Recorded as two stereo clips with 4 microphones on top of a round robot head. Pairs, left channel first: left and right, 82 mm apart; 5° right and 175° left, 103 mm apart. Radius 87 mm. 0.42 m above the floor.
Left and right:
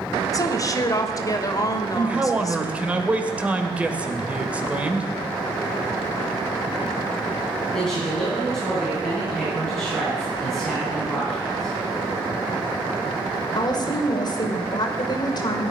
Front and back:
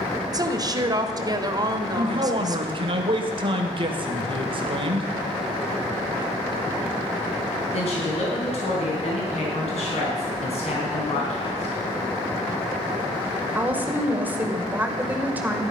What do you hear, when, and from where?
0.3 s a woman speaking: 130° left, 1.6 m
1.9 s a man speaking: 165° right, 1.9 m
7.7 s a woman speaking: 5° left, 3.5 m
13.6 s a woman speaking: 105° left, 2.5 m